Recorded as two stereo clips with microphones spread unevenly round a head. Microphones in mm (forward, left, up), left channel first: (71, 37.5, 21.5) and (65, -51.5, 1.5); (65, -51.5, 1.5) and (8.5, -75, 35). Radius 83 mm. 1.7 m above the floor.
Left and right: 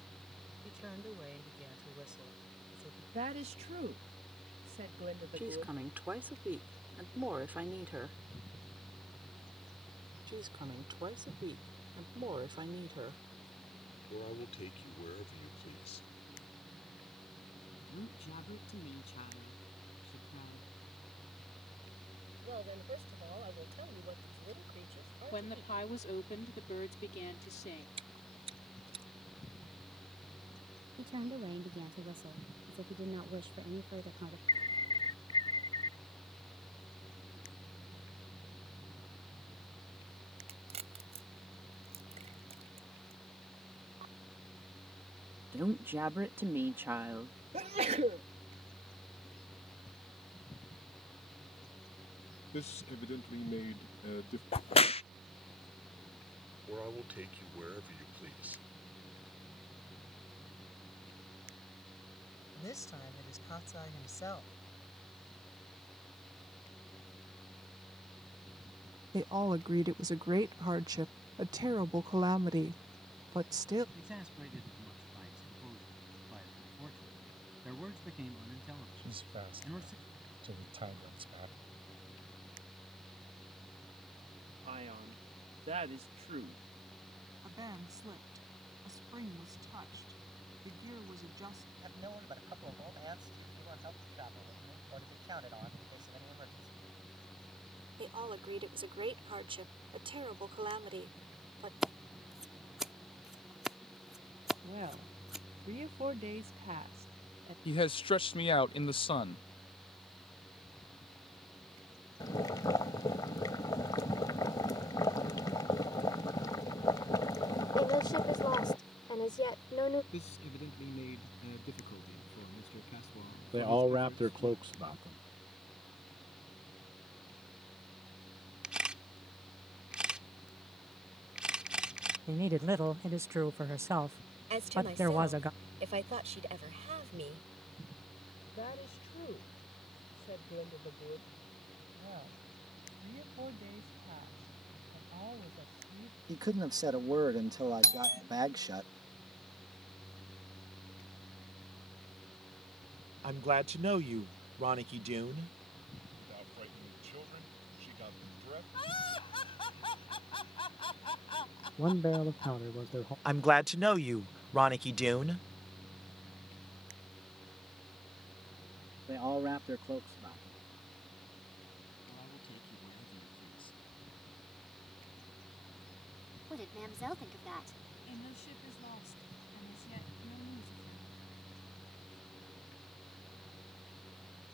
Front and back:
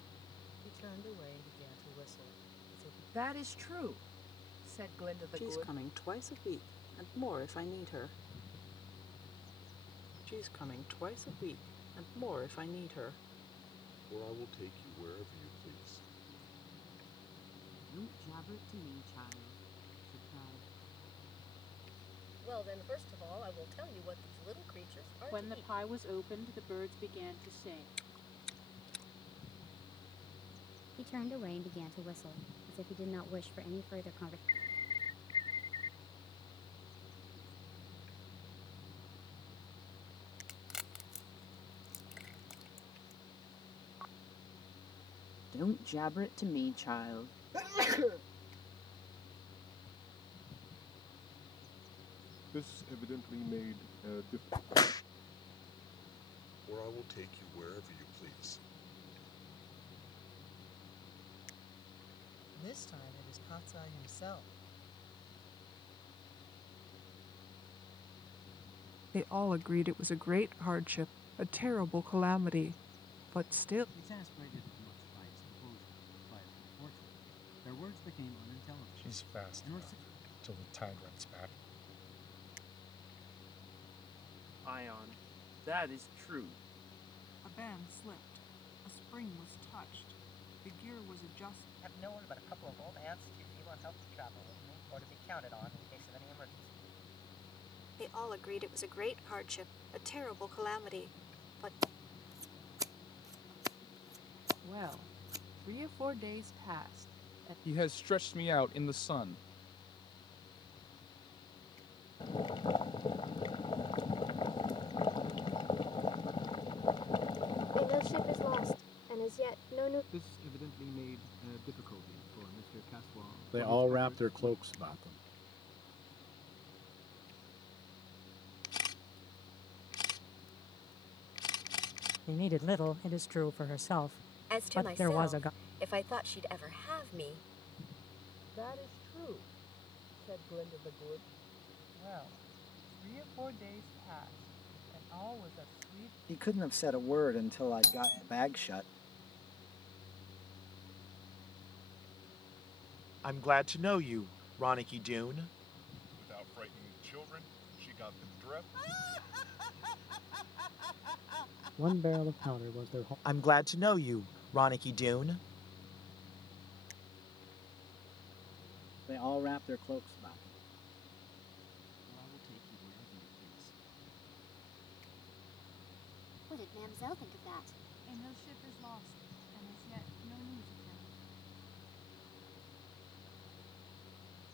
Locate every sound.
0.6 s a woman speaking: 10° right
3.1 s a woman speaking: 120° right
5.4 s a woman speaking: 20° right
10.3 s a woman speaking: 55° right
14.1 s a man speaking: 95° left
17.9 s a woman speaking: 95° left
22.4 s a woman speaking: 85° right
25.3 s a woman speaking: 125° left
28.0 s chewing: 75° right
31.0 s a woman speaking: 60° right
34.5 s an alarm: 45° left
40.5 s a crack: 90° right
45.5 s a woman speaking: 25° right
47.5 s a sneeze: 130° right
52.5 s a man speaking: 100° left
54.5 s a crack: 75° left
56.7 s a man speaking: 20° right
62.5 s a woman speaking: 35° left
69.1 s a woman speaking: 160° right
74.0 s a man speaking: 10° right
79.0 s a man speaking: 65° right
84.7 s a man speaking: 110° right
87.4 s a woman speaking: 40° right
91.8 s a man speaking: 50° right
98.0 s a woman speaking: 65° right
101.8 s scissors: 170° left
104.6 s a woman speaking: 145° right
107.7 s a man speaking: 70° left
112.2 s boiling: 90° left
117.8 s a woman speaking: 50° left
120.1 s a man speaking: 110° left
123.5 s a man speaking: 160° right
128.6 s a camera shutter: 5° right
132.3 s a man speaking: 30° right
134.5 s a woman speaking: 100° right
138.6 s a woman speaking: 105° left
141.9 s a woman speaking: 100° right
146.3 s a man speaking: 45° right
147.8 s a doorbell: 20° left
153.2 s a man speaking: 90° right
156.2 s a man speaking: 100° right
158.7 s laughter: 65° left
161.8 s a man speaking: 160° left
163.2 s a man speaking: 5° right
169.1 s a man speaking: 30° right
172.1 s a man speaking: 60° left
176.5 s a woman speaking: straight ahead
178.1 s a woman speaking: 110° left